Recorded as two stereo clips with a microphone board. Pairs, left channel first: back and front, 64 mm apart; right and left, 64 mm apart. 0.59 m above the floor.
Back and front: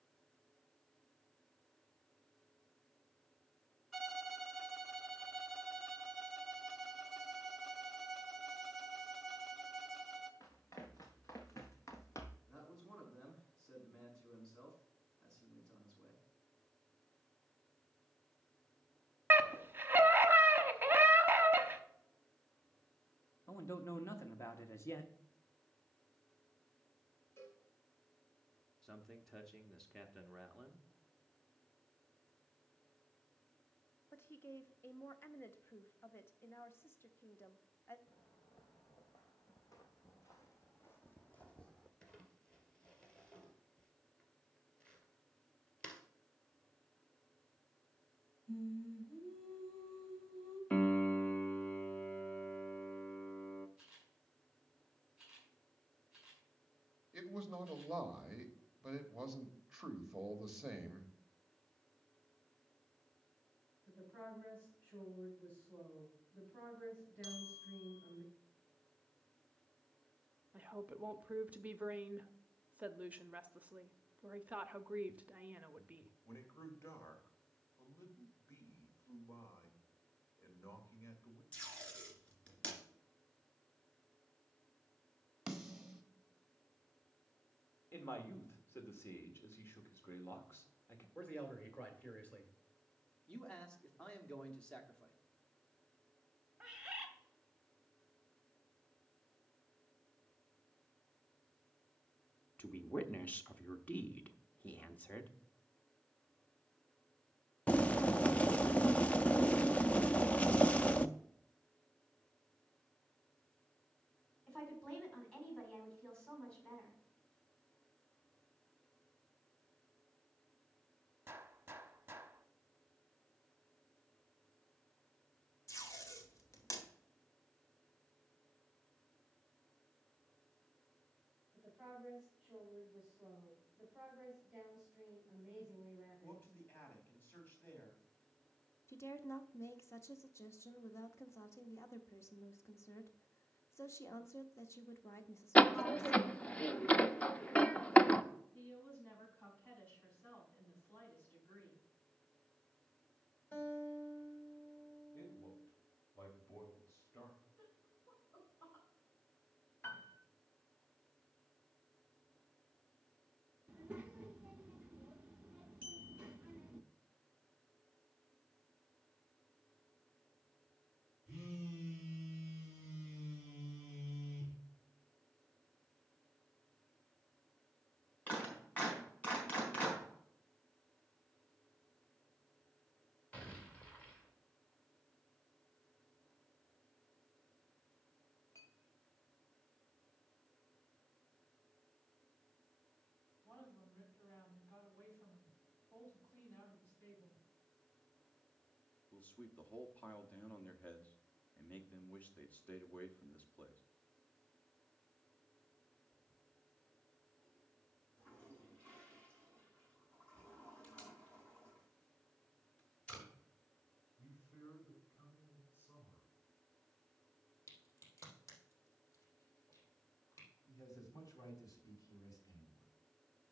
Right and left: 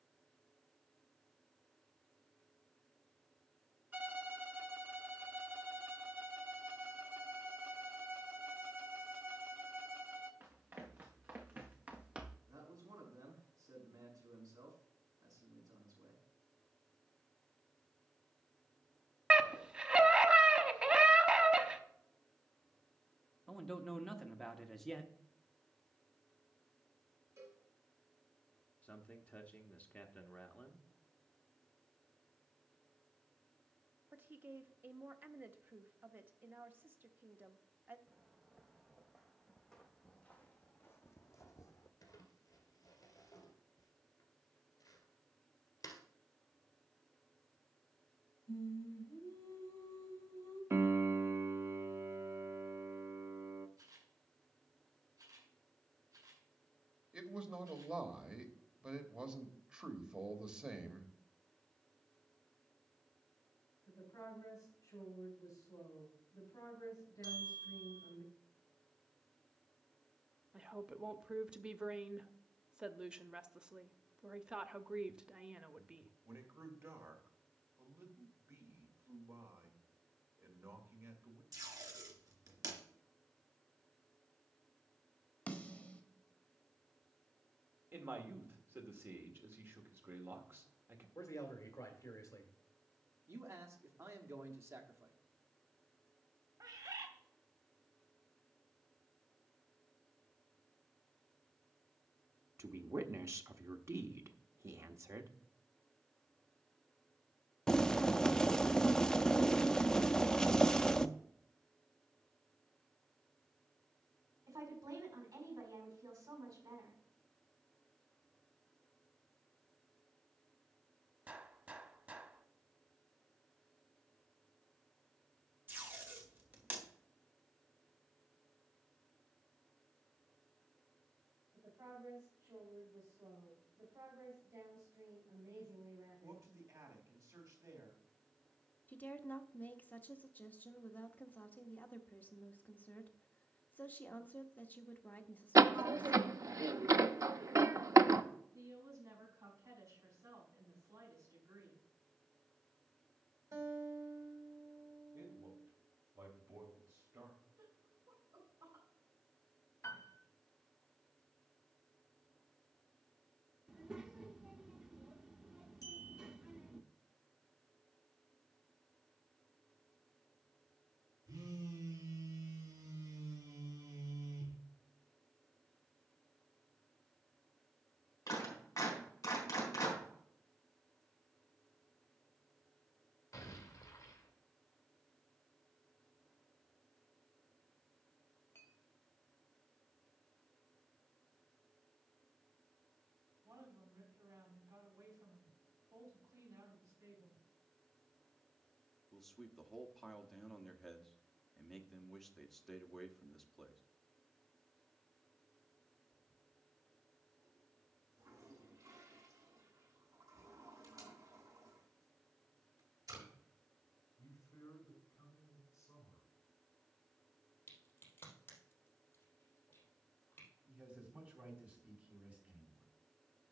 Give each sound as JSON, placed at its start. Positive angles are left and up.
{"t": 3.9, "sound": "a violin", "azimuth_deg": 100, "distance_m": 1.0}
{"t": 10.4, "sound": "running footsteps", "azimuth_deg": 145, "distance_m": 3.0}
{"t": 12.5, "sound": "a man speaking", "azimuth_deg": 95, "distance_m": 5.5}
{"t": 19.3, "sound": "a scream", "azimuth_deg": 25, "distance_m": 0.9}
{"t": 23.5, "sound": "a man speaking", "azimuth_deg": -175, "distance_m": 0.9}
{"t": 27.4, "sound": "a cowbell", "azimuth_deg": 125, "distance_m": 3.0}
{"t": 28.8, "sound": "a man speaking", "azimuth_deg": -105, "distance_m": 0.9}
{"t": 34.1, "sound": "a woman speaking", "azimuth_deg": 140, "distance_m": 0.9}
{"t": 38.1, "sound": "footsteps", "azimuth_deg": 165, "distance_m": 2.0}
{"t": 42.0, "sound": "crumpling", "azimuth_deg": -105, "distance_m": 2.0}
{"t": 48.5, "sound": "singing", "azimuth_deg": -105, "distance_m": 4.0}
{"t": 50.7, "sound": "a piano", "azimuth_deg": 115, "distance_m": 0.7}
{"t": 53.8, "sound": "a camera shutter", "azimuth_deg": 85, "distance_m": 4.5}
{"t": 57.1, "sound": "a man speaking", "azimuth_deg": 60, "distance_m": 1.3}
{"t": 63.9, "sound": "a woman speaking", "azimuth_deg": -115, "distance_m": 4.0}
{"t": 67.2, "sound": "a bell", "azimuth_deg": 95, "distance_m": 5.0}
{"t": 70.5, "sound": "a woman speaking", "azimuth_deg": 30, "distance_m": 0.7}
{"t": 76.2, "sound": "a man speaking", "azimuth_deg": 135, "distance_m": 2.0}
{"t": 81.5, "sound": "tape being pulled", "azimuth_deg": 110, "distance_m": 2.5}
{"t": 85.5, "sound": "a snare drum", "azimuth_deg": -65, "distance_m": 1.2}
{"t": 87.9, "sound": "a man speaking", "azimuth_deg": 135, "distance_m": 1.7}
{"t": 91.2, "sound": "a man speaking", "azimuth_deg": -115, "distance_m": 2.0}
{"t": 93.3, "sound": "a man speaking", "azimuth_deg": 110, "distance_m": 1.5}
{"t": 96.6, "sound": "a bird", "azimuth_deg": 75, "distance_m": 1.8}
{"t": 102.6, "sound": "a woman speaking", "azimuth_deg": 120, "distance_m": 1.0}
{"t": 107.7, "sound": "boiling", "azimuth_deg": -155, "distance_m": 0.5}
{"t": 114.5, "sound": "a woman speaking", "azimuth_deg": 100, "distance_m": 4.5}
{"t": 121.3, "sound": "a gunshot", "azimuth_deg": 35, "distance_m": 1.0}
{"t": 125.7, "sound": "tape being pulled", "azimuth_deg": 145, "distance_m": 1.9}
{"t": 131.5, "sound": "a woman speaking", "azimuth_deg": 75, "distance_m": 2.0}
{"t": 136.2, "sound": "a man speaking", "azimuth_deg": 120, "distance_m": 3.5}
{"t": 138.9, "sound": "a woman speaking", "azimuth_deg": -150, "distance_m": 1.0}
{"t": 145.6, "sound": "a door slam", "azimuth_deg": 110, "distance_m": 0.5}
{"t": 148.5, "sound": "a woman speaking", "azimuth_deg": 110, "distance_m": 4.5}
{"t": 153.5, "sound": "a guitar", "azimuth_deg": 120, "distance_m": 2.5}
{"t": 155.1, "sound": "a man speaking", "azimuth_deg": 115, "distance_m": 2.5}
{"t": 157.6, "sound": "laughter", "azimuth_deg": 105, "distance_m": 3.5}
{"t": 159.8, "sound": "a piano", "azimuth_deg": -130, "distance_m": 3.0}
{"t": 163.7, "sound": "a child speaking", "azimuth_deg": 35, "distance_m": 0.6}
{"t": 165.8, "sound": "a clink", "azimuth_deg": -105, "distance_m": 3.5}
{"t": 171.3, "sound": "a phone buzzing", "azimuth_deg": 85, "distance_m": 5.5}
{"t": 178.3, "sound": "a clap", "azimuth_deg": -115, "distance_m": 4.5}
{"t": 183.3, "sound": "an explosion", "azimuth_deg": -115, "distance_m": 2.5}
{"t": 188.6, "sound": "a clink", "azimuth_deg": -135, "distance_m": 2.0}
{"t": 193.4, "sound": "a woman speaking", "azimuth_deg": 115, "distance_m": 4.5}
{"t": 199.1, "sound": "a man speaking", "azimuth_deg": -175, "distance_m": 1.1}
{"t": 206.1, "sound": "a toilet flushing", "azimuth_deg": 110, "distance_m": 5.5}
{"t": 210.8, "sound": "tape being pulled", "azimuth_deg": 105, "distance_m": 6.0}
{"t": 214.2, "sound": "a man speaking", "azimuth_deg": -130, "distance_m": 5.5}
{"t": 217.7, "sound": "a crack", "azimuth_deg": -140, "distance_m": 4.0}
{"t": 220.7, "sound": "a man speaking", "azimuth_deg": 155, "distance_m": 3.0}